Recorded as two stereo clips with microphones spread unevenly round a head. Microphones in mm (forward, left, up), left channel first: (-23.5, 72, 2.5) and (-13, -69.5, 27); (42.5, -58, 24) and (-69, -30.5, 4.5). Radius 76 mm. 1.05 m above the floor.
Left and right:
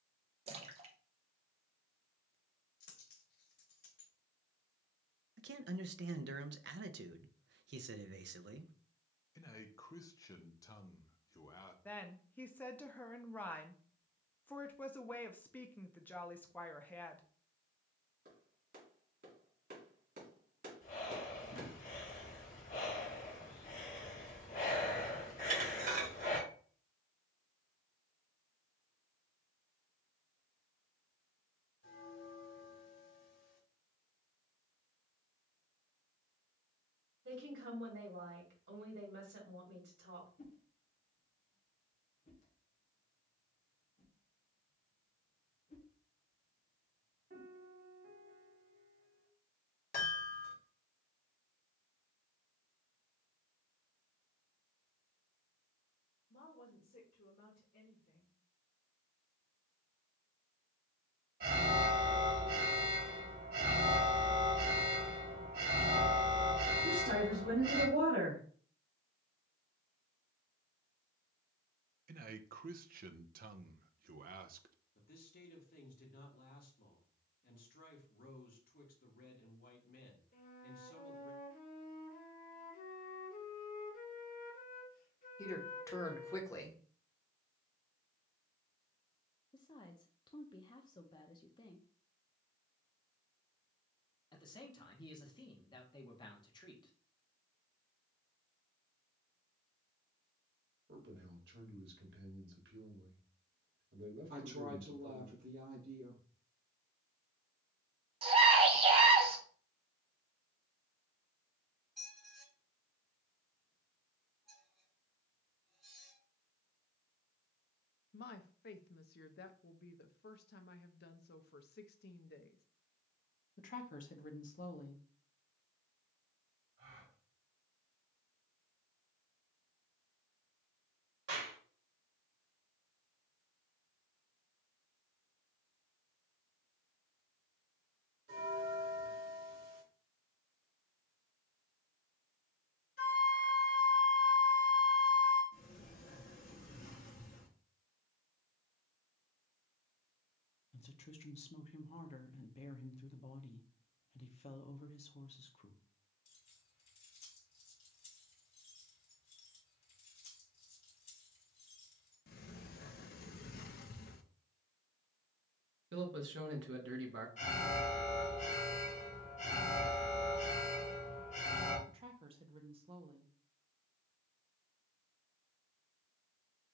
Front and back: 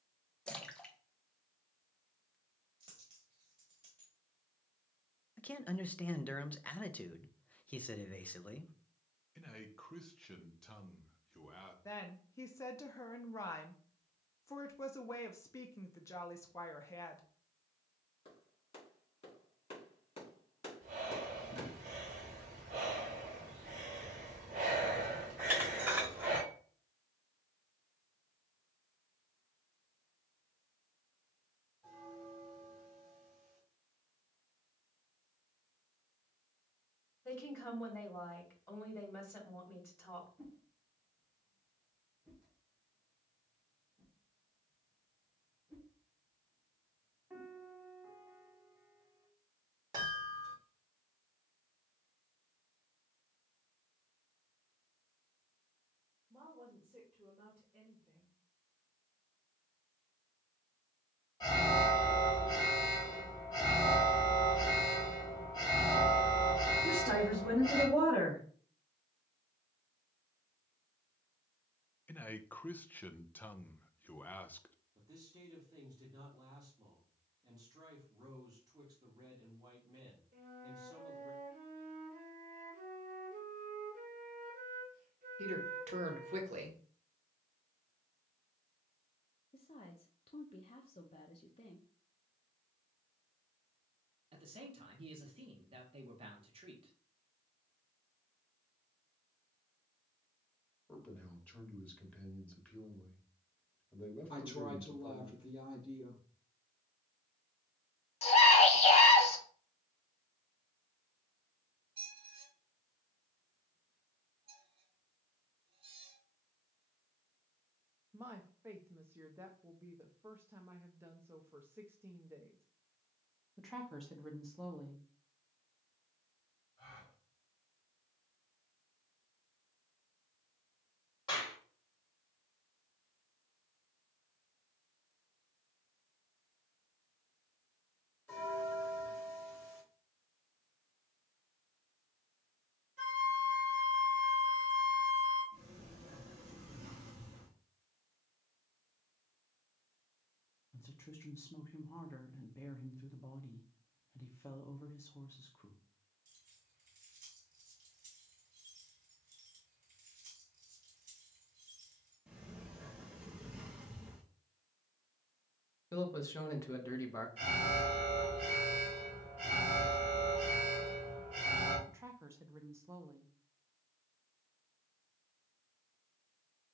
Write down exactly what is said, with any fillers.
I can't understand Durham's attitude, he said evasively. In a Christian tongue, you ask. Then he said to her in rhyme, for it was a way of speaking the jolly Squire had: They can come when they like, only they mustn't want me to talk. Ma wasn't sick to amount to anything. Your stivers went into the water. In a Christian tongue, you asked. But this state of things did not last long, and strife rose twixt the red and white men, and some of the... Peter turned quickly. Besides, 'twon't be half so bad as you think. At the same time, he is a theme that they were bound to treat. Torpenhow turned to his companions appealingly, and they left. I tried to laugh at the idea. My faith, monsieur, that will be the first time I have done so for sixteen days. The trappers had ridden slowly. And Sir Tristram smote him harder, and bare him through the body, and he fell over his horse's croup. Philip was shown into a dirty bar. The trappers had ridden slowly.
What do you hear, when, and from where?
0.5 s a splash: 105° right, 0.7 m
2.8 s a dropped coin: 105° left, 1.4 m
5.4 s a man speaking: 95° right, 0.6 m
9.3 s a man speaking: 85° left, 0.6 m
11.8 s a woman speaking: 45° left, 0.6 m
18.2 s a clap: 50° right, 2.5 m
20.8 s breathing: 130° left, 1.8 m
25.4 s dishes clattering: 115° right, 1.4 m
31.8 s a bell: 75° left, 1.5 m
37.2 s a woman speaking: 85° right, 3 m
40.4 s a whoosh: 85° left, 1.2 m
47.3 s a piano: 115° right, 1.5 m
49.9 s a chime: 100° left, 1.9 m
56.3 s a woman speaking: 85° left, 1.4 m
61.4 s an alarm: 70° right, 3 m
66.8 s a woman speaking: 65° right, 2.5 m
72.1 s a man speaking: 95° right, 0.6 m
75.0 s a man speaking: 105° left, 1.6 m
80.3 s a flute: 125° left, 1.0 m
85.4 s a man speaking: 160° left, 1.2 m
89.5 s a woman speaking: 40° left, 0.5 m
94.3 s a man speaking: 140° left, 1.2 m
100.9 s a man speaking: 90° right, 2.0 m
104.3 s a woman speaking: 50° right, 3 m
108.2 s a scream: 30° right, 1.2 m
112.0 s a squeak: 165° right, 1.2 m
118.1 s a woman speaking: 90° left, 0.6 m
123.6 s a woman speaking: 80° left, 0.7 m
126.8 s a gasp: 65° right, 3.5 m
131.3 s a clap: 60° right, 3 m
138.3 s a bell: 90° right, 2.5 m
143.0 s a flute: 90° left, 2 m
145.5 s a sliding door: 125° left, 1.6 m
150.7 s a woman speaking: 60° left, 0.7 m
156.2 s keys jangling: 140° left, 2 m
162.3 s a sliding door: 85° left, 0.5 m
165.9 s a man speaking: 80° right, 0.9 m
167.4 s an alarm: 125° left, 2 m
171.9 s a woman speaking: 140° right, 0.7 m